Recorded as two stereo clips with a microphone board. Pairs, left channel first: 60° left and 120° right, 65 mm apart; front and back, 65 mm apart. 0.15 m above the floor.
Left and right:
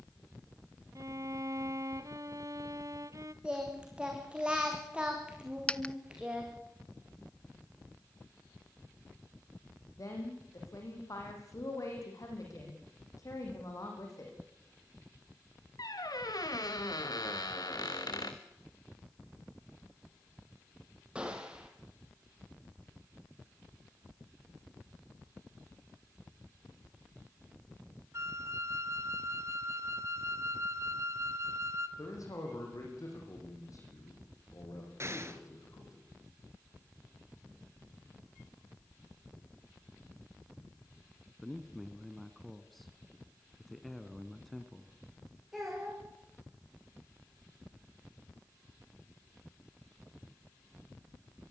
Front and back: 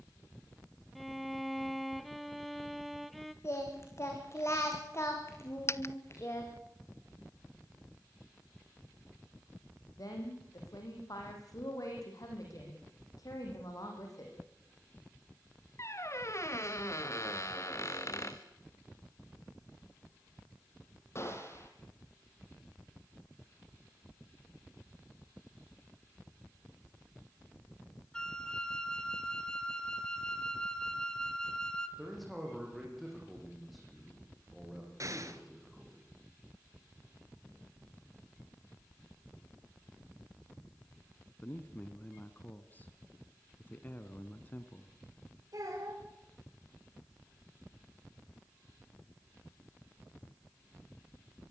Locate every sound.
0.9 s a violin: 90° right, 0.7 m
3.4 s singing: 45° right, 5.5 m
5.7 s a dropped coin: 5° right, 0.5 m
10.0 s a woman speaking: 25° left, 8 m
15.8 s a squeak: 45° left, 2.5 m
21.1 s a gunshot: 45° right, 3.5 m
28.1 s a flute: 80° right, 1.2 m
32.0 s a man speaking: 90° left, 7.5 m
35.0 s an explosion: 160° right, 2.0 m
41.4 s a man speaking: 25° right, 1.1 m
45.5 s a child speaking: 150° left, 8.5 m